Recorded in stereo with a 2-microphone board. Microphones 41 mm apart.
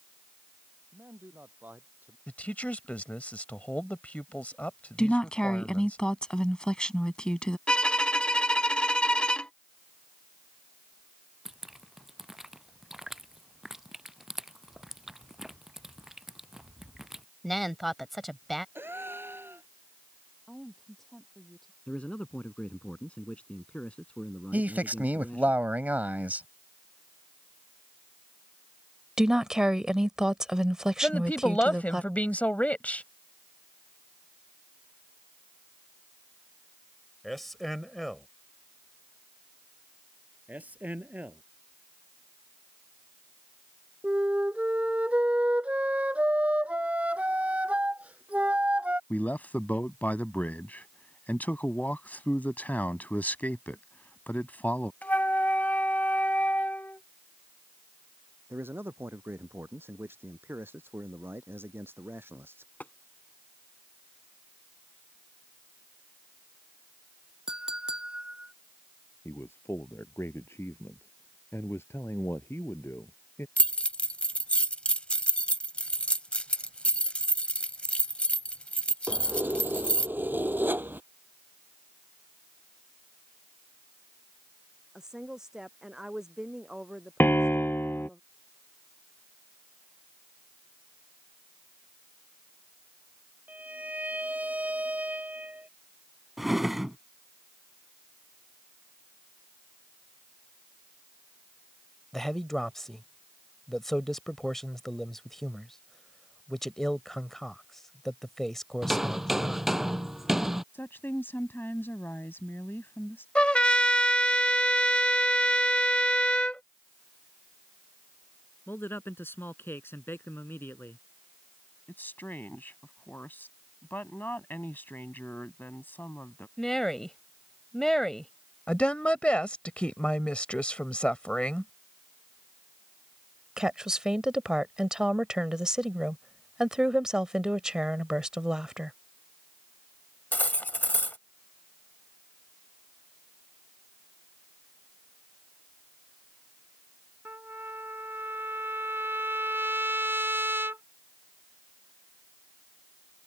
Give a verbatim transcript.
Men do not fight. The teacher's business is to hold the pupils up to these requirements. Do not carry any thoughts of infliction with you to the... Nan thought that such a bad... I am content for you to... There is another point of great importance in which the empiricists were in the right... He fixed me with lowering eyes. Do not carry any thoughts of infliction with you to the... Then the people love him for being so rich. S N L. S N L. We left the boat by the bridge and took a walk through the town to escape it, but it followed. There is another point of great importance in which the empiricists were in the right as against the rationalists. He was full of their great achievement and was telling what he would do. It A single step, and I was bending over the post. The heavy dropsy, that so disproportions the limbs with humours, which it ill concocts, that the face corresponds. Such things sometimes arise merely from the... Mold it up into small cakes and bake them immediately. It's strange, of course, but not any stranger than some of the... Mary! Mary! I done my best to keep my mistress from suffering. Ketch was fain to depart, and Tom returned to the sitting room, and threw himself into a chair in a burst of laughter.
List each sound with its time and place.
0.9 s a man speaking: 45° right (ahead or behind)
2.3 s a man speaking: 35° left (ahead or behind)
5.0 s a woman speaking: 25° left (ahead or behind)
7.7 s a violin: 25° left (ahead or behind)
11.4 s dripping: 5° right (ahead or behind)
17.4 s a woman speaking: 5° left (ahead or behind)
18.8 s a gasp: 60° right (ahead or behind)
20.5 s a woman speaking: 10° left (ahead or behind)
21.9 s a man speaking: 30° left (ahead or behind)
24.5 s a man speaking: 40° right (ahead or behind)
29.2 s a woman speaking: 15° right (ahead or behind)
31.0 s a woman speaking: 35° left (ahead or behind)
37.2 s a man speaking: 5° left (ahead or behind)
40.5 s a man speaking: 35° right (ahead or behind)
44.0 s a flute: 30° right (ahead or behind)
49.1 s a man speaking: 40° left (ahead or behind)
55.0 s a flute: 40° left (ahead or behind)
58.5 s a man speaking: 60° right (ahead or behind)
62.8 s tapping: 40° left (ahead or behind)
67.5 s a clink: 20° right (ahead or behind)
69.2 s a man speaking: 80° left
73.6 s keys jangling: 25° left (ahead or behind)
79.1 s keys jangling: 45° right (ahead or behind)
85.0 s a woman speaking: 10° right (ahead or behind)
87.2 s a piano: 60° left (ahead or behind)
93.5 s a violin: 35° right (ahead or behind)
96.4 s a drawer: 5° right (ahead or behind)
102.1 s a man speaking: 5° left (ahead or behind)
108.8 s hammering: 5° right (ahead or behind)
110.7 s a woman speaking: 55° left (ahead or behind)
113.3 s a trumpet: 25° left (ahead or behind)
118.7 s a man speaking: 60° left (ahead or behind)
121.9 s a woman speaking: 50° left (ahead or behind)
126.6 s a woman speaking: 10° left (ahead or behind)
128.7 s a woman speaking: 30° left (ahead or behind)
133.6 s a woman speaking: 15° right (ahead or behind)
140.3 s cutlery clinking: 40° left (ahead or behind)
147.2 s a trumpet: 60° right (ahead or behind)